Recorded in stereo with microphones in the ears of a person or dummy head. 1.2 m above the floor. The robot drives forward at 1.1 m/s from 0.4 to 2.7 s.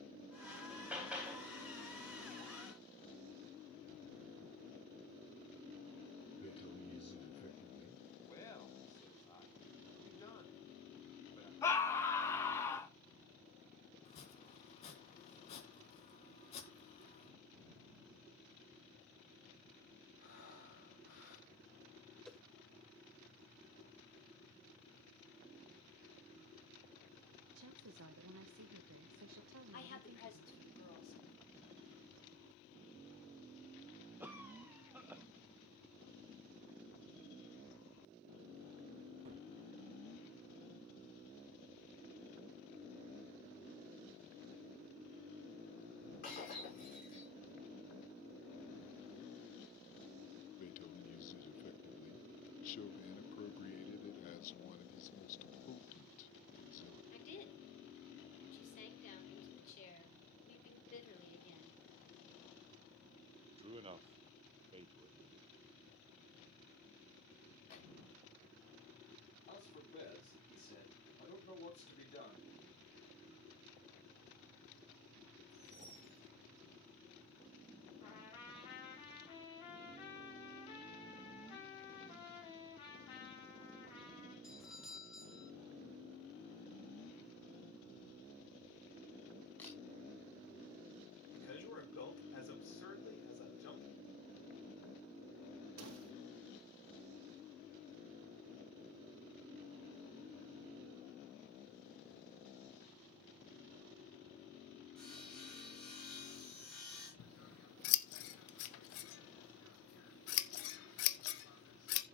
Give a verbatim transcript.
Chances are that when I see her face, I shall tell you. I have the present for you girls. Beethoven uses it effectively. Chopin appropriated it as one of his most potent. So. I did. She sank down into the chair, weeping bitterly again. True enough. Beethoven. As for beds, he said, I don't know what's to be done. Because you are built as absurdly as a jump.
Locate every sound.
0.5 s hammering: 5° right (ahead or behind), 3 m
6.4 s a man speaking: 30° left (ahead or behind), 8 m
8.2 s a man speaking: 20° left (ahead or behind), 2.5 m
11.6 s a scream: 20° left (ahead or behind), 1.8 m
14.1 s chopping: 35° left (ahead or behind), 2.5 m
20.2 s breathing: 55° left (ahead or behind), 3.5 m
22.2 s a whoosh: 5° left (ahead or behind), 0.9 m
27.6 s a woman speaking: 75° right (ahead or behind), 1.0 m
29.7 s a woman speaking: 50° left (ahead or behind), 3.5 m
34.2 s a cough: 5° right (ahead or behind), 0.8 m
39.2 s a gunshot: 25° right (ahead or behind), 0.6 m
46.2 s breaking glass: 40° left (ahead or behind), 9 m
50.6 s a man speaking: 45° left (ahead or behind), 0.6 m
57.1 s a woman speaking: 45° left (ahead or behind), 4 m
63.6 s a man speaking: 25° right (ahead or behind), 0.6 m
67.7 s a microwave: 40° left (ahead or behind), 3 m
69.5 s a man speaking: 40° left (ahead or behind), 9 m
75.5 s a whoosh: 30° right (ahead or behind), 1.7 m
78.0 s a trumpet: 30° left (ahead or behind), 8 m
84.4 s a doorbell: centre (ahead or behind), 1.5 m
89.6 s a camera shutter: 15° left (ahead or behind), 5.5 m
91.3 s a man speaking: 65° left (ahead or behind), 5.5 m
95.8 s a door slam: 75° right (ahead or behind), 2.0 m
105.0 s sawing: 5° left (ahead or behind), 6.5 m
107.2 s scissors: 75° left (ahead or behind), 1.0 m